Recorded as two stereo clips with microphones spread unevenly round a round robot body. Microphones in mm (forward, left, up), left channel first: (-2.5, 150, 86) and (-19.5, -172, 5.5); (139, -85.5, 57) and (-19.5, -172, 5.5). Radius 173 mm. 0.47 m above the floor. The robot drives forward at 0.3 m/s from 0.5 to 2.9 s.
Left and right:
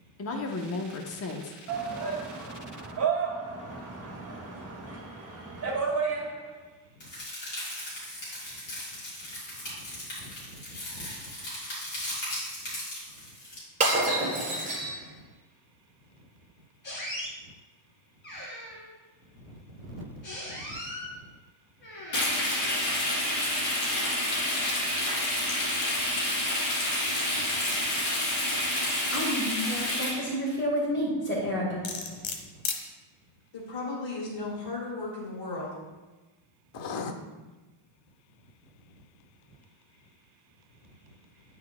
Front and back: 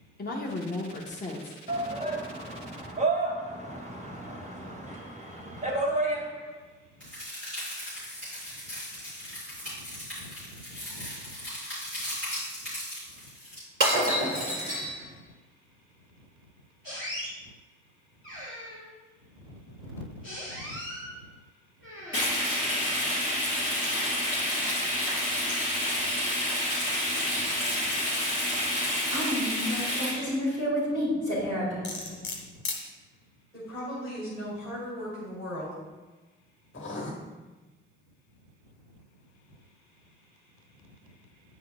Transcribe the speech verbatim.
And I have remembered since. Oh! Em bỏ đi em. Said Arabin. There probably is no harder work in the world.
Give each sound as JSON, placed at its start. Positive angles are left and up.
{"t": 0.2, "sound": "a woman speaking", "azimuth_deg": 50, "distance_m": 0.9}
{"t": 1.7, "sound": "a shout", "azimuth_deg": -105, "distance_m": 1.8}
{"t": 7.0, "sound": "a crack", "azimuth_deg": 150, "distance_m": 3.5}
{"t": 13.8, "sound": "breaking glass", "azimuth_deg": -165, "distance_m": 3.5}
{"t": 16.8, "sound": "a squeak", "azimuth_deg": 145, "distance_m": 3.0}
{"t": 22.1, "sound": "frying", "azimuth_deg": 125, "distance_m": 3.0}
{"t": 29.1, "sound": "a woman speaking", "azimuth_deg": 145, "distance_m": 2.0}
{"t": 31.8, "sound": "cutlery clinking", "azimuth_deg": 65, "distance_m": 1.0}
{"t": 33.5, "sound": "a woman speaking", "azimuth_deg": 110, "distance_m": 2.5}
{"t": 36.7, "sound": "writing", "azimuth_deg": 75, "distance_m": 0.7}